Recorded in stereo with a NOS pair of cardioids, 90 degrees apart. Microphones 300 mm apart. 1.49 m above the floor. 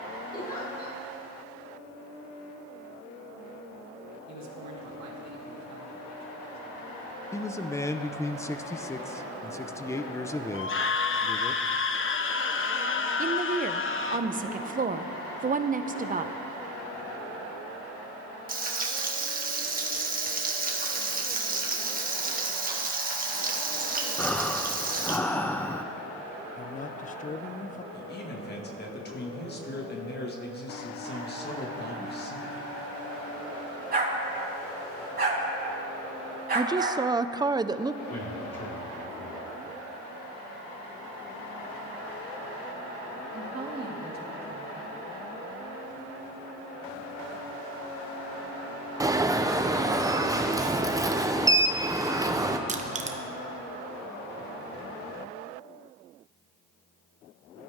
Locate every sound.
0.3 s a giggle: 30° left, 4.5 m
4.3 s a man speaking: 65° right, 2.5 m
7.3 s a man speaking: 10° left, 0.8 m
10.5 s a scream: 40° left, 1.4 m
13.2 s a woman speaking: 30° right, 0.8 m
18.5 s frying: 30° right, 1.7 m
24.2 s breathing: 5° left, 0.7 m
26.6 s a man speaking: 25° left, 0.8 m
27.9 s a man speaking: 35° left, 2 m
33.9 s a dog barking: 35° right, 5 m
36.5 s a woman speaking: 15° right, 0.5 m
38.1 s a man speaking: 25° left, 4.5 m
43.3 s a woman speaking: 30° right, 2.5 m
49.0 s an alarm: 10° right, 0.9 m
52.7 s crushing: 25° right, 1.0 m